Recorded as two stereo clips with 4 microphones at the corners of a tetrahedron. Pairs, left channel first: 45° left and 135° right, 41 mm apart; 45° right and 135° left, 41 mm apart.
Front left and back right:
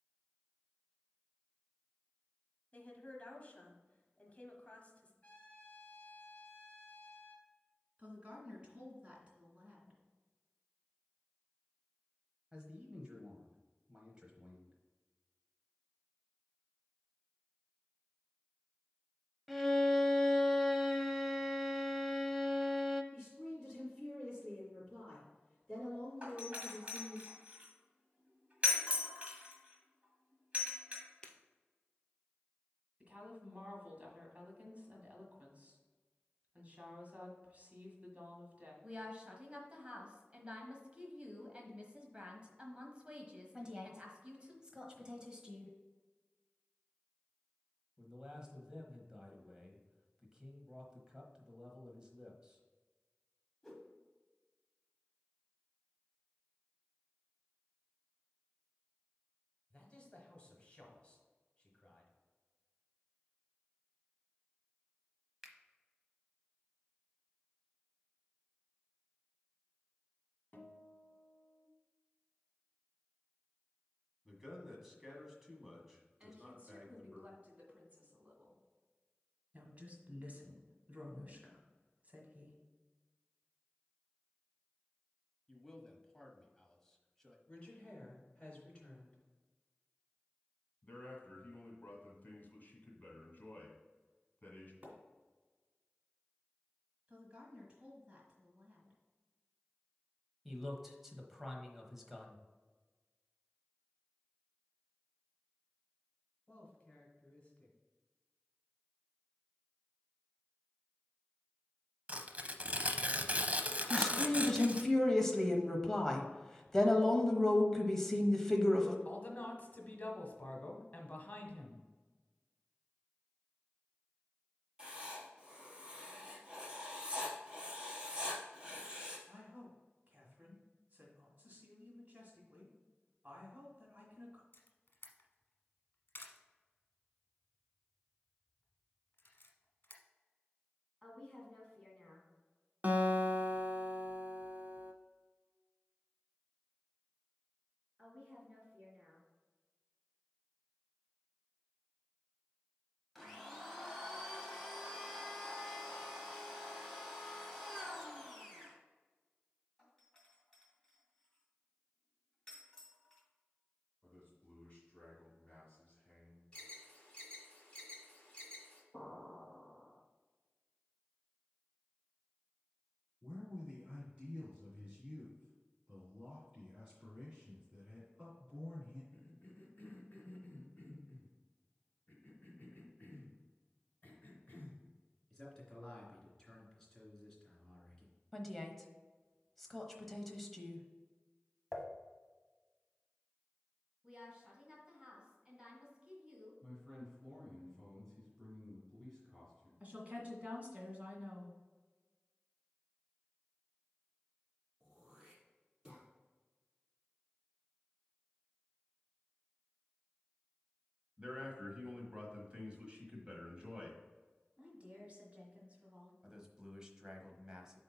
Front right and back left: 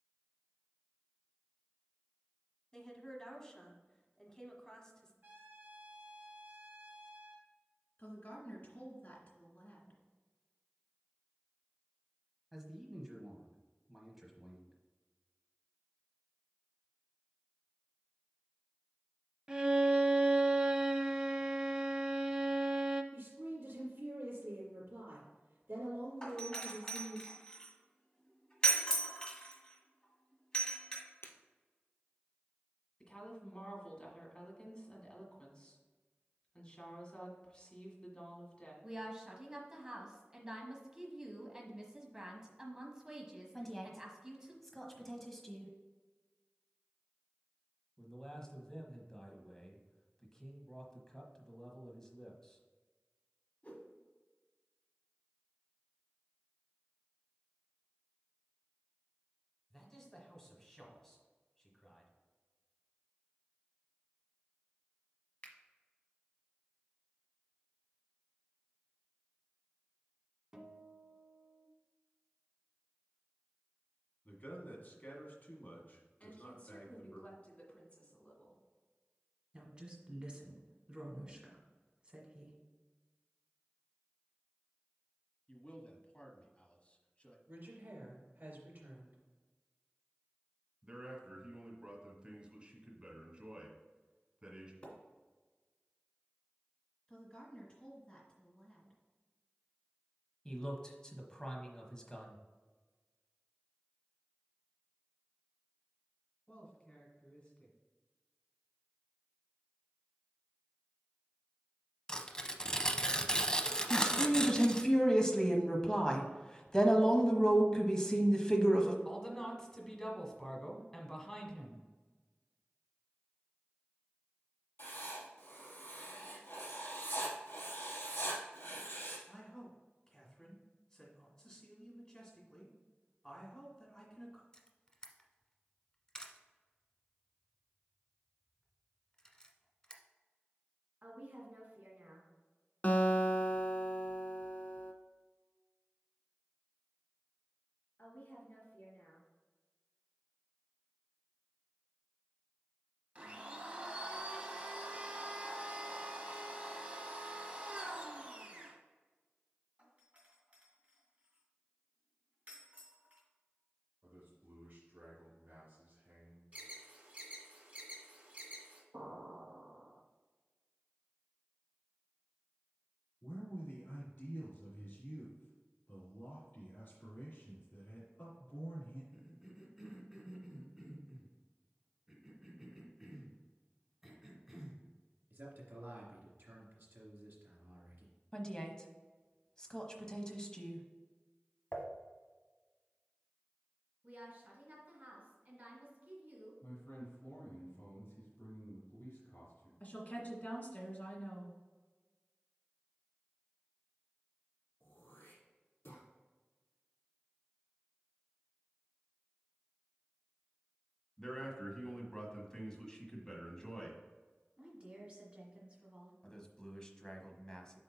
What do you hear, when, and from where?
2.7 s a woman speaking: 20° left, 1.2 m
5.2 s a trumpet: 105° left, 1.6 m
8.0 s a woman speaking: 80° right, 2.5 m
12.5 s a man speaking: 135° right, 1.0 m
19.5 s a violin: 140° left, 0.6 m
23.1 s a woman speaking: 120° left, 3 m
26.2 s a doorbell: 100° right, 1.8 m
31.2 s breaking glass: 25° right, 1.2 m
33.0 s a woman speaking: 100° right, 1.9 m
38.8 s a woman speaking: 165° right, 1.1 m
43.5 s a woman speaking: 115° right, 1.3 m
48.0 s a man speaking: 95° right, 1.2 m
53.6 s a whoosh: 40° right, 1.4 m
59.7 s a man speaking: 25° left, 1.7 m
65.4 s a finger snap: 55° right, 1.0 m
70.5 s a guitar: 70° left, 1.2 m
74.2 s a man speaking: 55° right, 1.6 m
76.2 s a woman speaking: 85° right, 2.5 m
79.5 s a woman speaking: 170° right, 1.5 m
85.5 s a man speaking: 30° right, 1.1 m
87.5 s a woman speaking: 110° left, 3 m
90.8 s a man speaking: 80° left, 1.9 m
94.8 s a splash: 95° right, 2 m
97.1 s a woman speaking: 80° right, 1.7 m
100.5 s a man speaking: 65° right, 1.0 m
106.5 s a man speaking: 10° right, 1.7 m
112.1 s tearing paper: 105° right, 0.6 m
113.9 s a woman speaking: 20° right, 1.0 m
119.0 s a man speaking: 25° left, 1.3 m
124.8 s writing: 70° right, 2.5 m
129.3 s a man speaking: 100° right, 1.9 m
134.5 s a camera shutter: 25° left, 1.1 m
141.0 s a woman speaking: 110° left, 2 m
142.8 s a guitar: 90° right, 0.8 m
148.0 s a woman speaking: 75° right, 3 m
153.2 s a blender: 130° left, 1.3 m
159.8 s a doorbell: 120° left, 2.5 m
164.0 s a man speaking: 105° left, 2.5 m
166.5 s an alarm: 100° left, 2 m
168.9 s an explosion: 120° left, 1.9 m
173.2 s a man speaking: 70° right, 3 m
179.1 s a cough: 65° left, 1.6 m
185.3 s a man speaking: 120° left, 3 m
188.3 s a woman speaking: 35° right, 1.0 m
191.7 s dishes clattering: 30° right, 1.1 m
194.0 s a woman speaking: 155° left, 2.5 m
196.6 s a man speaking: 55° right, 3 m
199.8 s a woman speaking: 85° right, 1.9 m
204.8 s throat clearing: 65° right, 3 m
211.2 s a man speaking: 105° right, 1.6 m
214.6 s a woman speaking: 175° right, 1.6 m
216.2 s a man speaking: 85° right, 1.0 m